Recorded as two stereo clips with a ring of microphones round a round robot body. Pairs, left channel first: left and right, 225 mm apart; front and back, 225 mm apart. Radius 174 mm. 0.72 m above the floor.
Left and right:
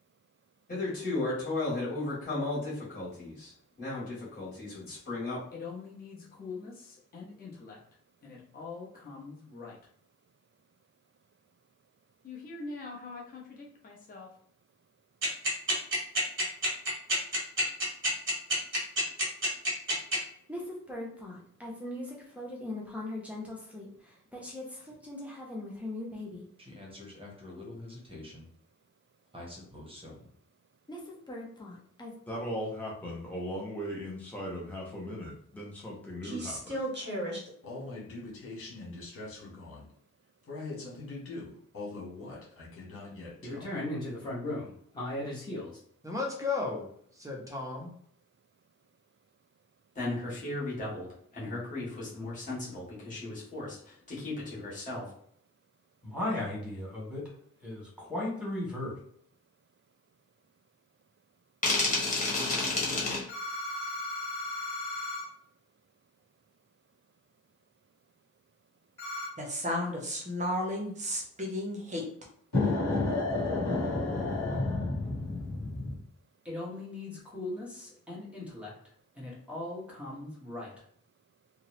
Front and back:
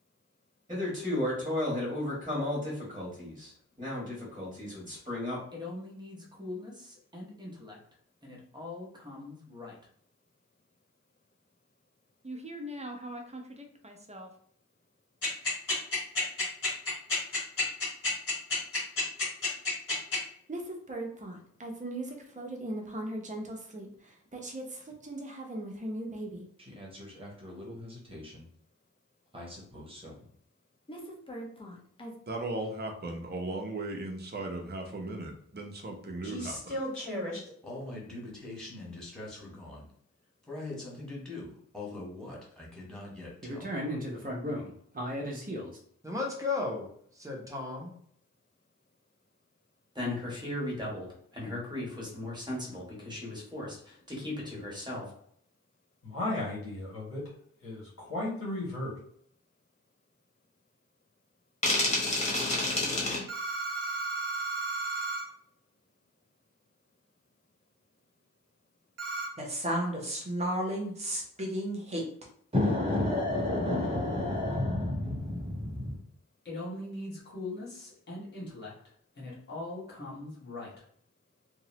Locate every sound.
0.7 s a man speaking: 120° left, 1.4 m
5.5 s a man speaking: 115° left, 0.9 m
12.2 s a woman speaking: 125° left, 0.6 m
15.2 s ticking: 55° right, 1.4 m
20.5 s a woman speaking: 170° right, 0.5 m
26.6 s a man speaking: 135° right, 0.8 m
30.9 s a woman speaking: 40° left, 0.8 m
32.3 s a man speaking: 170° left, 0.6 m
36.2 s a woman speaking: 55° right, 1.5 m
37.6 s a man speaking: 85° left, 1.4 m
43.4 s a man speaking: 150° left, 0.6 m
46.0 s a man speaking: 135° right, 0.5 m
50.0 s a man speaking: 120° left, 1.3 m
56.0 s a man speaking: 5° right, 1.8 m
61.6 s frying: 50° left, 1.3 m
63.3 s a phone ringing: 170° left, 0.8 m
69.4 s a woman speaking: 135° right, 0.5 m
72.5 s an explosion: 115° left, 1.0 m
76.5 s a man speaking: 5° right, 1.3 m